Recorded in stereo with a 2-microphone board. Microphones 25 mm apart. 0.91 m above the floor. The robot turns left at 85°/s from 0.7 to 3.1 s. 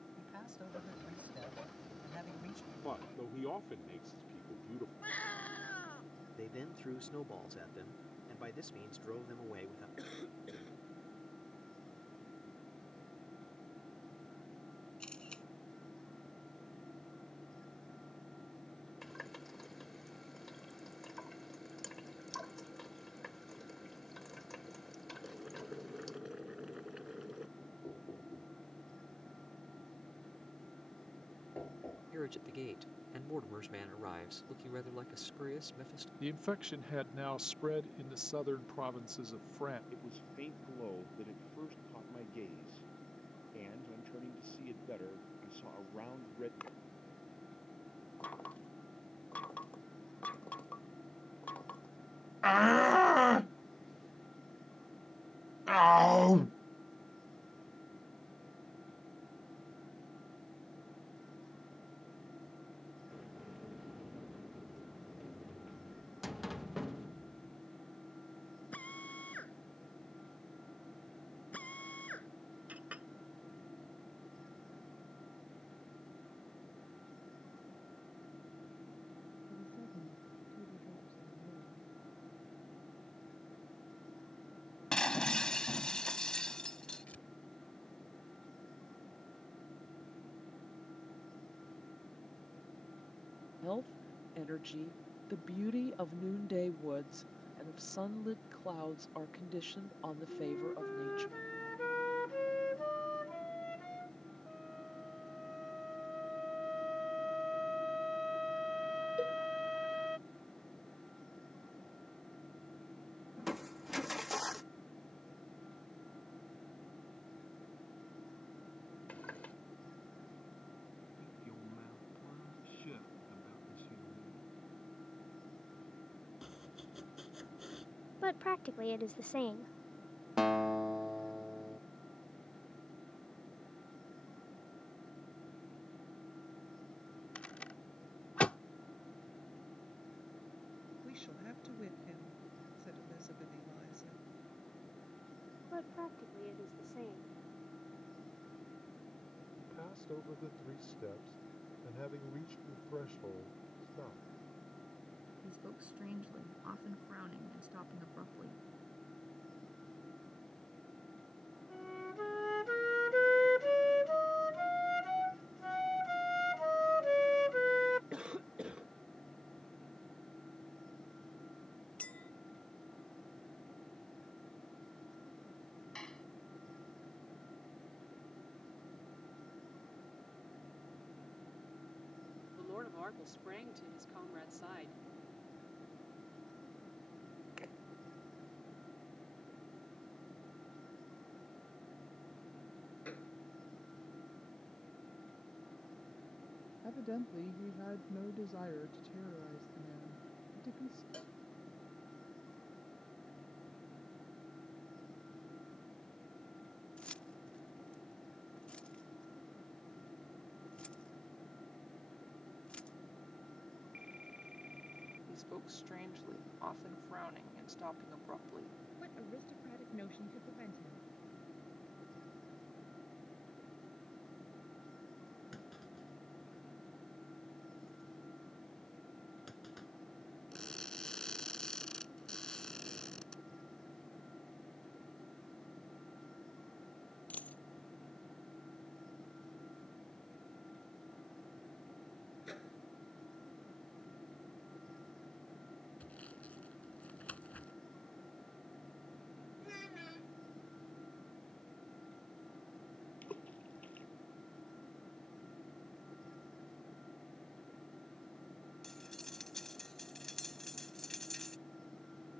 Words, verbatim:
He passed over her twenty steps, and having reached her... But, though he often makes his people beautiful... They then threw snowballs at them, and by this means drove them away without... Carriage at the gate, and Mortimer's man arrives, looking rather like a spurious Mephistopheles. The infection had now spread in the southern provinces of France. It was faint glow that at first caught my gaze, and on turning to see it better, I saw a round red... Ah! Ow! Health, energy, the beauty of noonday woods and of sunlit clouds are conditioned on the favor of nature. Keep your mouth plumb shut about this here war. But practically it is the same. We shall have to whip him, said Elizabeth Eliza. But practically it is the same. He passed over the three steps, and having reached the threshold, stopped. He spoke strangely, often frowning and stopping abruptly. The Lord of Arkle sprang to his comrade's side. Evidently, he had no desire to terrorize the man, but to conceal. He spoke strangely, often frowning and stopping abruptly. What aristocratic notion could prevent him?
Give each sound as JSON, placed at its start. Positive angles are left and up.
{"t": 0.2, "sound": "a man speaking", "azimuth_deg": -35}
{"t": 2.8, "sound": "a man speaking", "side_deg": 30}
{"t": 5.0, "sound": "a baby crying", "side_deg": 85}
{"t": 6.4, "sound": "a man speaking", "side_deg": 40}
{"t": 10.0, "sound": "a cough", "side_deg": 10}
{"t": 15.0, "sound": "a camera shutter", "side_deg": 35}
{"t": 19.0, "sound": "a running tap", "side_deg": 10}
{"t": 25.2, "sound": "boiling", "side_deg": -25}
{"t": 27.6, "sound": "knocking", "side_deg": 60}
{"t": 32.1, "sound": "a man speaking", "side_deg": -5}
{"t": 36.2, "sound": "a man speaking", "side_deg": -30}
{"t": 39.9, "sound": "a man speaking", "side_deg": 50}
{"t": 46.6, "sound": "a splash", "side_deg": 65}
{"t": 48.2, "sound": "knocking", "side_deg": 75}
{"t": 52.4, "sound": "a shout", "side_deg": -5}
{"t": 63.1, "sound": "a sliding door", "side_deg": -10}
{"t": 68.7, "sound": "a drill", "side_deg": 85}
{"t": 72.7, "sound": "a clink", "side_deg": -70}
{"t": 79.5, "sound": "a woman speaking", "side_deg": 85}
{"t": 84.9, "sound": "breaking glass", "side_deg": 30}
{"t": 87.1, "sound": "tearing paper", "side_deg": 80}
{"t": 93.6, "sound": "a woman speaking", "side_deg": 10}
{"t": 100.3, "sound": "a flute", "side_deg": 40}
{"t": 104.5, "sound": "a flute", "side_deg": -10}
{"t": 109.2, "sound": "a cowbell", "side_deg": -60}
{"t": 113.4, "sound": "crushing", "side_deg": -10}
{"t": 119.1, "sound": "a running tap", "side_deg": 85}
{"t": 121.2, "sound": "a man speaking", "side_deg": 80}
{"t": 126.4, "sound": "chopping", "side_deg": -15}
{"t": 128.2, "sound": "a woman speaking", "side_deg": 50}
{"t": 130.4, "sound": "a guitar", "side_deg": -20}
{"t": 137.3, "sound": "a rattle", "side_deg": 60}
{"t": 141.0, "sound": "a woman speaking", "side_deg": -30}
{"t": 145.7, "sound": "a woman speaking", "side_deg": 5}
{"t": 149.6, "sound": "a man speaking", "side_deg": 40}
{"t": 155.4, "sound": "a woman speaking", "side_deg": -55}
{"t": 161.7, "sound": "a flute", "side_deg": 5}
{"t": 168.1, "sound": "a cough", "side_deg": -45}
{"t": 172.0, "sound": "a clink", "side_deg": 75}
{"t": 175.9, "sound": "dishes clattering", "side_deg": 25}
{"t": 182.6, "sound": "a woman speaking", "side_deg": -15}
{"t": 187.6, "sound": "a splash", "side_deg": -30}
{"t": 193.1, "sound": "a gunshot", "side_deg": 70}
{"t": 196.8, "sound": "a woman speaking", "side_deg": 25}
{"t": 201.1, "sound": "a cowbell", "side_deg": 45}
{"t": 207.0, "sound": "keys jangling", "side_deg": 50}
{"t": 213.9, "sound": "a phone ringing", "side_deg": -40}
{"t": 215.3, "sound": "a woman speaking", "side_deg": -10}
{"t": 219.0, "sound": "a woman speaking", "side_deg": 60}
{"t": 225.5, "sound": "a clunk", "side_deg": 5}
{"t": 230.5, "sound": "crushing", "side_deg": 25}
{"t": 237.3, "sound": "a dropped coin", "side_deg": 80}
{"t": 242.5, "sound": "a microwave", "side_deg": 0}
{"t": 246.0, "sound": "sawing", "side_deg": 75}
{"t": 249.6, "sound": "a child speaking", "side_deg": 0}
{"t": 253.2, "sound": "a splash", "side_deg": 85}
{"t": 258.8, "sound": "cutlery clinking", "side_deg": 15}